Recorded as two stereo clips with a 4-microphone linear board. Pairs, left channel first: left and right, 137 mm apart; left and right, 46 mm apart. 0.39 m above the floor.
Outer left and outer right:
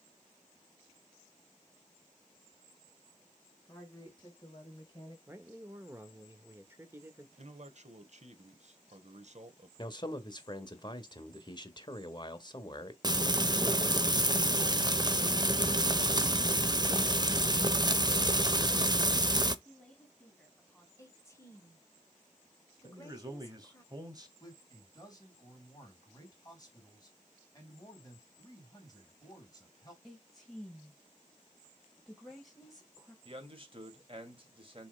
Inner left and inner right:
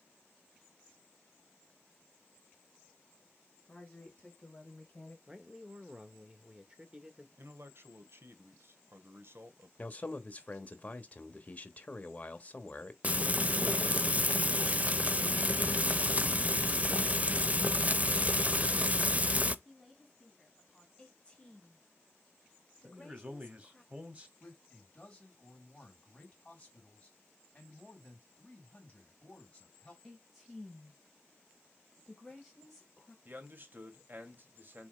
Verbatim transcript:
Hargrave took the leather mechanic. Rightly or wrongly, we attributed the intellectual achievements are the result of... Now some of his friends advised him that he should tarry a while somewhere. He laid his finger upon eighteen. There is only his own split a dozen or more great hospitals and more than three hundred boards of health. Eighteen. The greatness of... He understood and descended.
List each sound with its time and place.
3.7 s a woman speaking: 35° left (ahead or behind), 3.5 m
5.3 s a man speaking: 15° right (ahead or behind), 1.1 m
7.4 s a man speaking: 55° right (ahead or behind), 1.4 m
9.8 s a man speaking: 35° left (ahead or behind), 1.2 m
13.0 s frying: 30° right (ahead or behind), 0.6 m
19.6 s a woman speaking: 10° left (ahead or behind), 4 m
21.0 s a woman speaking: 20° left (ahead or behind), 2.5 m
22.8 s a man speaking: 30° right (ahead or behind), 2.5 m
24.4 s a man speaking: 30° left (ahead or behind), 4 m
30.0 s a woman speaking: centre (ahead or behind), 1.8 m
33.2 s a man speaking: 40° right (ahead or behind), 2 m